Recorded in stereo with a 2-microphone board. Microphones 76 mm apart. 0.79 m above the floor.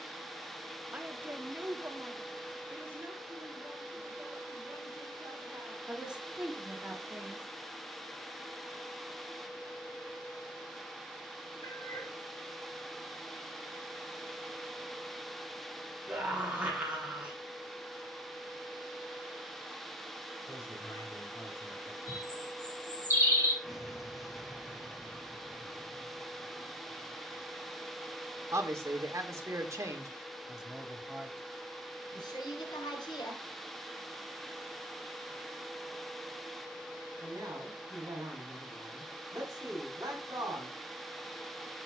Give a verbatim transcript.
I have done no wrong. There is nothing wrong with God who wants to tell us. I was thinking about things. Obviously, the atmosphere of change has Morgan Park. You sure you get the high Chia? And now, we went on. Let's see, Black Dog.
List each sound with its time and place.
0.9 s a woman speaking: 20° right (ahead or behind), 0.8 m; by 5.8 s 30° right (ahead or behind), 5 m
5.9 s a woman speaking: 15° right (ahead or behind), 2.5 m
11.6 s a cat meowing: 55° left (ahead or behind), 1.7 m
16.1 s a scream: 15° right (ahead or behind), 6 m
20.5 s a man speaking: 35° left (ahead or behind), 3 m
22.1 s a bird: 30° right (ahead or behind), 7 m
23.6 s an explosion: centre (ahead or behind), 2.0 m
28.5 s a man speaking: 45° right (ahead or behind), 1.5 m
30.5 s a man speaking: 10° right (ahead or behind), 1.6 m
32.1 s a woman speaking: 75° left (ahead or behind), 5 m
37.2 s a man speaking: 50° right (ahead or behind), 8 m